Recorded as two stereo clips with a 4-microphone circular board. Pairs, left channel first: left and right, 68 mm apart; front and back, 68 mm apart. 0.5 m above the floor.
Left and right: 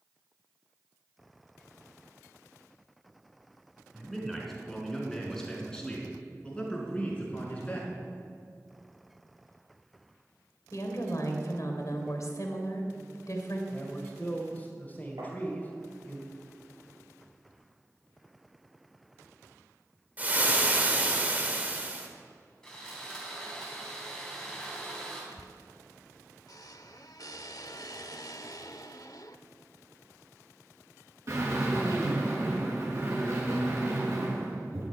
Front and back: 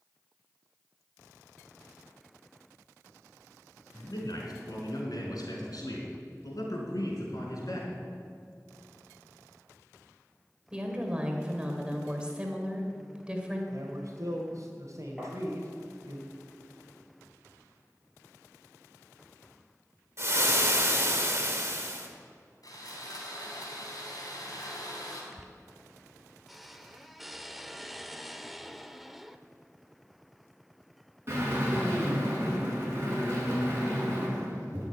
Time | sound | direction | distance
3.9 | a man speaking | straight ahead | 4.5 m
10.7 | a woman speaking | 110° left | 2.5 m
13.7 | a man speaking | 150° left | 1.9 m
15.2 | tapping | 100° right | 6 m
20.2 | frying | 150° right | 1.8 m
22.6 | sawing | 15° left | 4 m
25.3 | a squeak | 90° left | 0.6 m
31.3 | a drill | 130° right | 6.5 m